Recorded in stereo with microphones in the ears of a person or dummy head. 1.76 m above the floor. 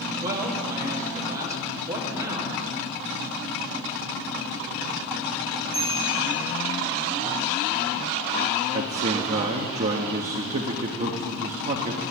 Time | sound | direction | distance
0.2 | a man speaking | 15° right (ahead or behind) | 2 m
5.7 | a bell | 50° left (ahead or behind) | 4.5 m
8.7 | a man speaking | 35° right (ahead or behind) | 0.6 m